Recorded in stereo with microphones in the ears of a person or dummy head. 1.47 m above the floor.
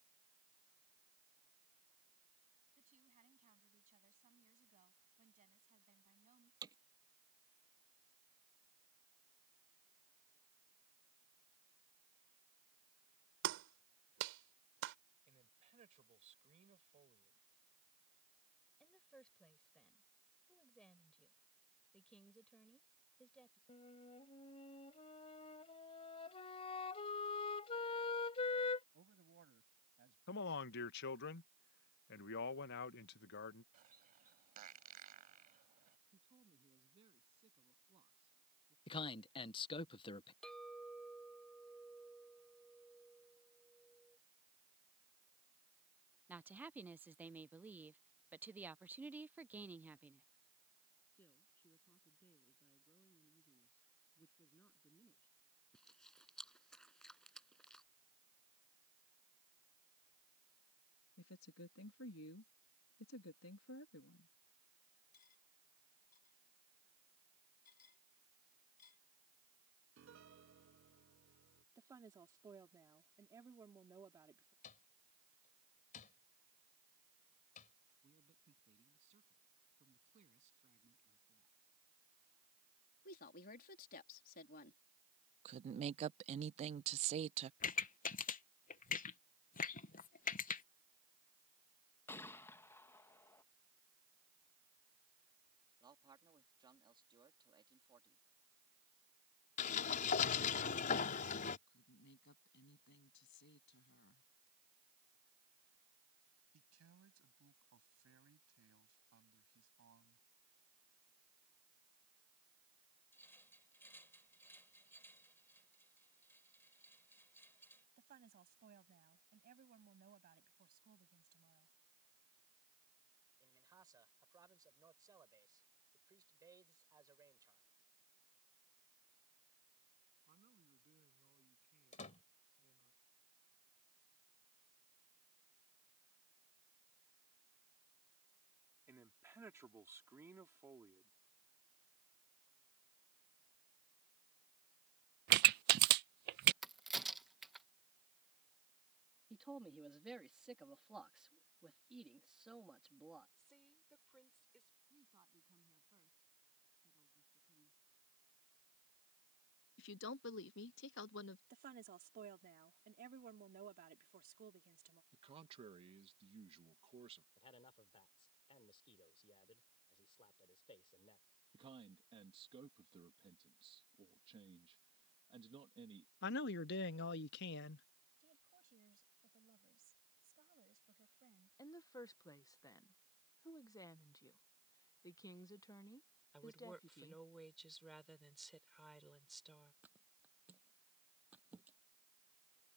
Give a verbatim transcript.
The two had encountered each other some years ago when Dennis had been by no means... An impenetrable screen of foliage. In the first place, then, who examined you? The king's attorney? His deputy? Over the water as... Come along, dear children. And we all went out into the garden. He told me he was very sick of a floss. The kind and scope of the repair. Not to happiness as they may believe, but to the opportunity for gaining happiness. Still, she was haunted daily by a growing uneasiness, which was not diminished. If it's a good thing for you, it's a good thing for everyone. The fun is all spoiled now, and everyone will know about it before. We are but completing the circle from the clearest fragment of light. We thought we heard footsteps, said one. Couldn't make up anything to say to... Law partner with John L. Stewart till eighteen forty. Couldn't make up anything to say to her. He carried a book of fairy tales under his arm. The fun is all spoiled now, and everyone will know about it before school begins tomorrow. In Minhasa, a province of North Celebes, the priest bathes as a rain charm. I know you're doing all you can, and I... An impenetrable screen of foliage. He told me he was very sick of a flux with eating so much blood. See, the prince is... We thought you'd come here first, said old Mister King. If you don't believe me, take out one of... The fun is all spoiled now, and everyone will know about it before school begins tomorrow. The contrary is the usual course of... It had enough of bats and mosquitoes, he added, as he slapped at his face and neck. The kind and scope of the repentance, or change, and not any... I know you're doing all you can. She had courtiers for her lovers, scholars for her friends. In the first place, then, who examined you? The king's attorney? I would deputy? Work for no wages rather than sit idle and starve.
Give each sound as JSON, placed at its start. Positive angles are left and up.
{"t": 2.8, "sound": "a woman speaking", "side_deg": -40}
{"t": 6.6, "sound": "hammering", "side_deg": -20}
{"t": 13.4, "sound": "a clap", "side_deg": -75}
{"t": 15.3, "sound": "a man speaking", "side_deg": -35}
{"t": 18.8, "sound": "a woman speaking", "side_deg": 10}
{"t": 23.7, "sound": "a flute", "side_deg": 35}
{"t": 28.9, "sound": "a man speaking", "side_deg": -70}
{"t": 30.3, "sound": "a man speaking", "side_deg": 65}
{"t": 33.7, "sound": "a bird", "side_deg": -50}
{"t": 36.1, "sound": "a man speaking", "side_deg": -30}
{"t": 38.9, "sound": "a man speaking", "side_deg": 30}
{"t": 40.4, "sound": "a clink", "side_deg": 10}
{"t": 46.3, "sound": "a woman speaking", "side_deg": -10}
{"t": 51.2, "sound": "a woman speaking", "side_deg": 15}
{"t": 55.7, "sound": "chewing", "side_deg": 5}
{"t": 61.2, "sound": "a woman speaking", "side_deg": 90}
{"t": 65.1, "sound": "cutlery clinking", "side_deg": 55}
{"t": 70.0, "sound": "a piano", "side_deg": -70}
{"t": 71.8, "sound": "a woman speaking", "side_deg": -15}
{"t": 74.6, "sound": "an alarm clock", "side_deg": 50}
{"t": 78.0, "sound": "a man speaking", "side_deg": -35}
{"t": 83.0, "sound": "a woman speaking", "side_deg": 50}
{"t": 85.5, "sound": "a woman speaking", "side_deg": -30}
{"t": 87.6, "sound": "a pop", "side_deg": 45}
{"t": 92.1, "sound": "a gunshot", "side_deg": 15}
{"t": 95.8, "sound": "a man speaking", "side_deg": -25}
{"t": 99.6, "sound": "a sliding door", "side_deg": 45}
{"t": 101.7, "sound": "a woman speaking", "side_deg": 65}
{"t": 106.5, "sound": "a man speaking", "side_deg": -85}
{"t": 113.1, "sound": "a rattle", "side_deg": 10}
{"t": 118.0, "sound": "a woman speaking", "side_deg": -50}
{"t": 123.4, "sound": "a man speaking", "side_deg": -20}
{"t": 130.3, "sound": "a man speaking", "side_deg": -45}
{"t": 131.9, "sound": "a door slam", "side_deg": 40}
{"t": 138.9, "sound": "a man speaking", "side_deg": -15}
{"t": 145.3, "sound": "a pop", "side_deg": -55}
{"t": 146.6, "sound": "a crack", "side_deg": 5}
{"t": 149.3, "sound": "a man speaking", "side_deg": 0}
{"t": 153.4, "sound": "a woman speaking", "side_deg": 5}
{"t": 154.9, "sound": "a woman speaking", "side_deg": -20}
{"t": 159.8, "sound": "a woman speaking", "side_deg": 70}
{"t": 161.5, "sound": "a woman speaking", "side_deg": -50}
{"t": 165.1, "sound": "a man speaking", "side_deg": -30}
{"t": 167.4, "sound": "a man speaking", "side_deg": 35}
{"t": 171.5, "sound": "a man speaking", "side_deg": -25}
{"t": 176.2, "sound": "a man speaking", "side_deg": 65}
{"t": 178.2, "sound": "a woman speaking", "side_deg": -45}
{"t": 181.6, "sound": "a woman speaking", "side_deg": 20}
{"t": 186.3, "sound": "a woman speaking", "side_deg": 5}
{"t": 189.8, "sound": "a thud", "side_deg": -5}